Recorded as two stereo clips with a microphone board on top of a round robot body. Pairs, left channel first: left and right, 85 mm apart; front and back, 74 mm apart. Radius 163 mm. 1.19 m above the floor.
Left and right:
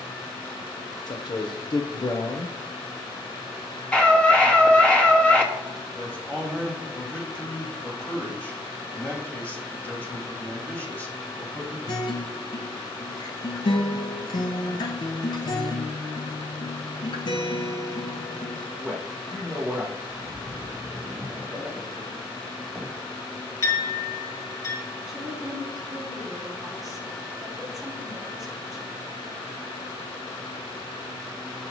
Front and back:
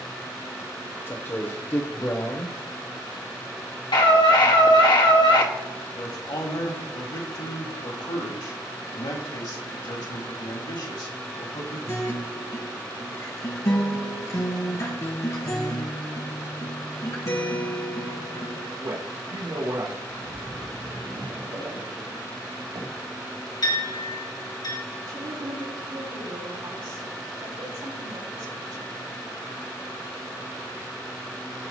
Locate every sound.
1.1 s a man speaking: 60° left, 0.9 m
3.9 s a scream: 15° left, 1.9 m
5.9 s a man speaking: 20° left, 2.5 m
11.9 s a guitar: 55° left, 0.6 m
18.8 s a man speaking: straight behind, 1.7 m
20.1 s a splash: 170° right, 2.5 m
23.6 s a clink: 35° left, 2.5 m
25.1 s a woman speaking: 175° right, 4.5 m